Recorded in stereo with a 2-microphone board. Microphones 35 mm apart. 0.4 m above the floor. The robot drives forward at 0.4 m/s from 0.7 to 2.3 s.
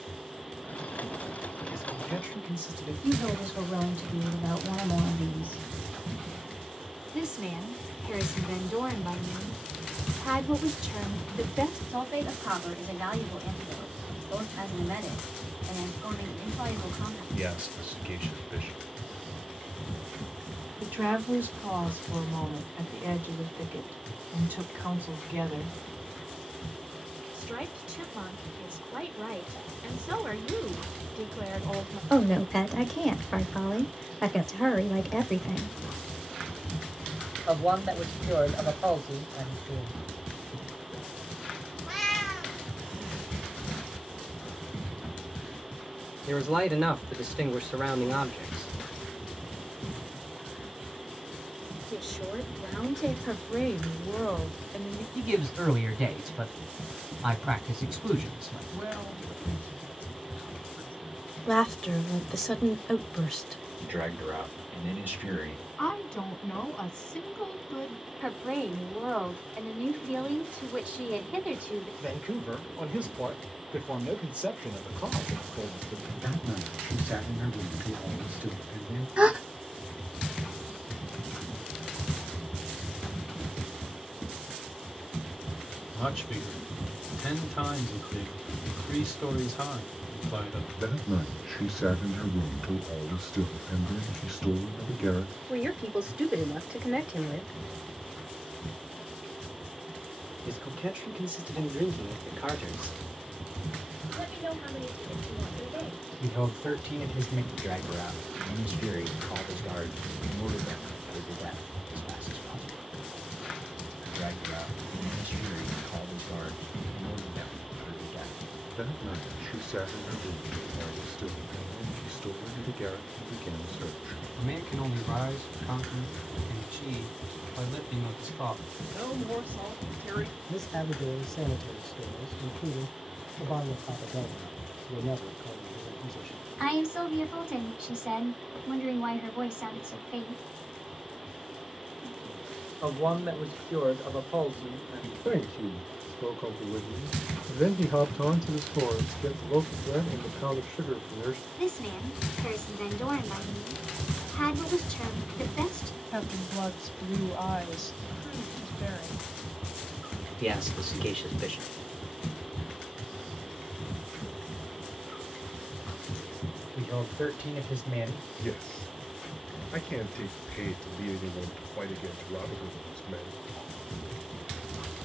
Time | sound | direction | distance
1.7 | a man speaking | 25° right (ahead or behind) | 1.4 m
3.0 | a woman speaking | 50° right (ahead or behind) | 2 m
7.1 | a woman speaking | 15° right (ahead or behind) | 1.0 m
11.9 | a woman speaking | 65° right (ahead or behind) | 2 m
17.3 | a man speaking | 30° right (ahead or behind) | 1.0 m
20.8 | a woman speaking | 55° right (ahead or behind) | 2 m
27.3 | a woman speaking | 35° right (ahead or behind) | 1.1 m
32.1 | a woman speaking | centre (ahead or behind) | 0.9 m
37.5 | a man speaking | 25° right (ahead or behind) | 1.3 m
41.9 | a cat meowing | 5° right (ahead or behind) | 0.5 m
46.3 | a man speaking | 20° right (ahead or behind) | 1.0 m
51.9 | a woman speaking | 5° right (ahead or behind) | 1.2 m
53.2 | a woman speaking | 5° left (ahead or behind) | 0.9 m
55.1 | a man speaking | 25° right (ahead or behind) | 1.5 m
58.7 | a woman speaking | 65° right (ahead or behind) | 2.5 m
61.5 | a woman speaking | 5° left (ahead or behind) | 0.8 m
63.8 | a man speaking | 55° right (ahead or behind) | 2 m
65.8 | a woman speaking | 20° left (ahead or behind) | 1.0 m
68.2 | a woman speaking | 35° right (ahead or behind) | 2.5 m
72.0 | a man speaking | 30° right (ahead or behind) | 1.5 m
76.1 | a man speaking | 50° right (ahead or behind) | 2 m
79.2 | a gasp | 30° right (ahead or behind) | 0.6 m
85.9 | a man speaking | 15° right (ahead or behind) | 1.6 m
90.7 | a man speaking | centre (ahead or behind) | 1.0 m
95.5 | a woman speaking | 25° right (ahead or behind) | 1.0 m
100.5 | a man speaking | 35° right (ahead or behind) | 1.6 m
104.2 | a woman speaking | 30° right (ahead or behind) | 2.5 m
106.2 | a man speaking | 20° right (ahead or behind) | 2.5 m
107.5 | a man speaking | 40° right (ahead or behind) | 1.5 m
114.0 | a man speaking | 45° right (ahead or behind) | 2.5 m
118.7 | a man speaking | 15° right (ahead or behind) | 0.9 m
124.4 | a man speaking | 25° right (ahead or behind) | 2.5 m
128.9 | a woman speaking | 60° right (ahead or behind) | 2 m
130.5 | a man speaking | 15° left (ahead or behind) | 0.8 m
136.6 | a woman speaking | 20° right (ahead or behind) | 2.5 m
142.8 | a man speaking | 40° right (ahead or behind) | 1.3 m
145.2 | a man speaking | 15° right (ahead or behind) | 1.3 m
151.6 | a woman speaking | 20° left (ahead or behind) | 1.6 m
156.1 | a woman speaking | 5° right (ahead or behind) | 0.8 m
160.4 | a man speaking | 20° right (ahead or behind) | 0.9 m
166.8 | a man speaking | 30° right (ahead or behind) | 2.5 m
168.4 | a man speaking | 25° left (ahead or behind) | 1.5 m